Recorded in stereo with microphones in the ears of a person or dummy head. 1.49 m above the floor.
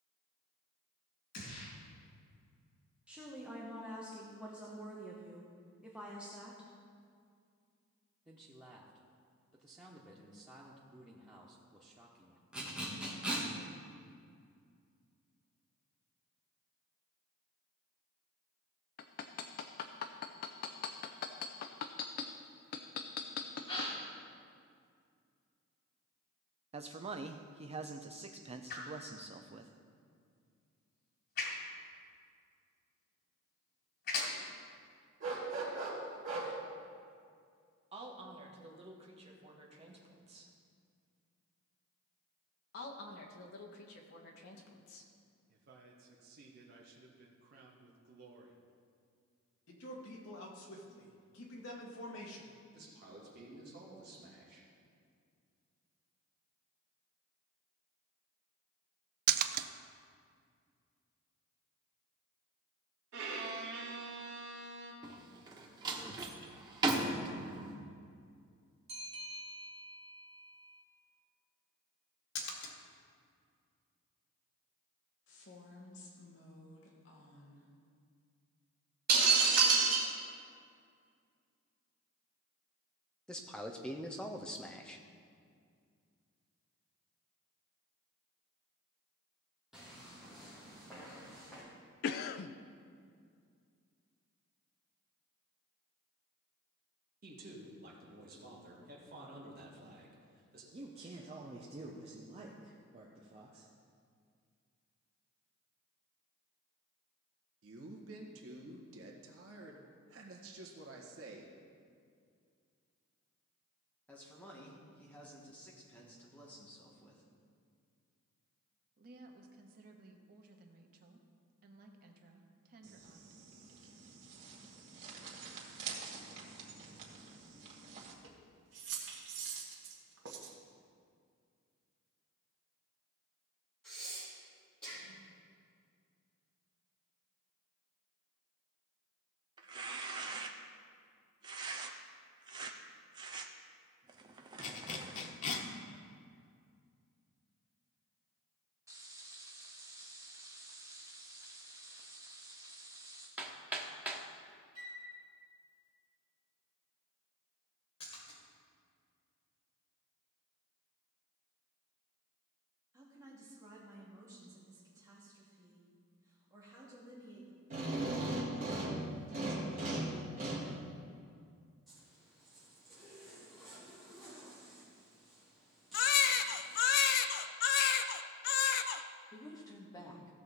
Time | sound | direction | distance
1.3 | a gunshot | 50° left (ahead or behind) | 3.5 m
3.1 | a woman speaking | 5° right (ahead or behind) | 1.0 m
8.2 | a man speaking | 15° right (ahead or behind) | 1.0 m
12.5 | a zipper | 5° right (ahead or behind) | 1.5 m
19.0 | hammering | 55° left (ahead or behind) | 0.6 m
23.7 | a gasp | 25° left (ahead or behind) | 2.5 m
26.7 | a man speaking | 30° right (ahead or behind) | 0.6 m
28.7 | a whoosh | 60° left (ahead or behind) | 2.5 m
35.2 | a dog barking | 45° right (ahead or behind) | 2.5 m
37.9 | a woman speaking | 30° right (ahead or behind) | 1.4 m
42.7 | a woman speaking | 70° left (ahead or behind) | 1.5 m
45.5 | a man speaking | 60° right (ahead or behind) | 1.0 m
49.7 | a man speaking | 75° left (ahead or behind) | 1.7 m
52.7 | a man speaking | 50° right (ahead or behind) | 2.5 m
59.3 | a splash | 50° right (ahead or behind) | 0.5 m
63.1 | a violin | 75° right (ahead or behind) | 1.9 m
65.0 | a door slam | 25° right (ahead or behind) | 1.1 m
68.9 | a bell | 30° right (ahead or behind) | 1.1 m
72.3 | a splash | 70° left (ahead or behind) | 1.5 m
75.3 | a woman speaking | 65° left (ahead or behind) | 1.6 m
79.1 | breaking glass | 55° right (ahead or behind) | 2.5 m
83.3 | a man speaking | 5° left (ahead or behind) | 0.7 m
89.7 | footsteps | 5° right (ahead or behind) | 3 m
92.0 | a cough | 60° left (ahead or behind) | 0.5 m
97.2 | a man speaking | 50° right (ahead or behind) | 2.0 m
100.7 | a man speaking | 30° right (ahead or behind) | 0.9 m
107.6 | a man speaking | 85° right | 1.6 m
114.1 | a man speaking | 10° left (ahead or behind) | 1.7 m
119.0 | a woman speaking | 55° right (ahead or behind) | 1.2 m
122.8 | crumpling | 40° right (ahead or behind) | 2.0 m
128.2 | keys jangling | 75° right (ahead or behind) | 1.7 m
133.8 | breathing | 5° left (ahead or behind) | 4.5 m
139.6 | tearing paper | 25° right (ahead or behind) | 0.6 m
144.6 | a zipper | 45° left (ahead or behind) | 1.0 m
148.9 | frying | 15° right (ahead or behind) | 1.3 m
153.4 | hammering | 10° right (ahead or behind) | 0.9 m
154.8 | a flute | 50° right (ahead or behind) | 2.5 m
158.0 | a splash | 30° left (ahead or behind) | 2 m
162.9 | a woman speaking | 15° right (ahead or behind) | 2.5 m
167.7 | a drill | 45° right (ahead or behind) | 1.9 m
171.9 | a zipper | centre (ahead or behind) | 3 m
175.9 | a baby crying | 60° left (ahead or behind) | 0.5 m
179.3 | a woman speaking | 20° left (ahead or behind) | 1.5 m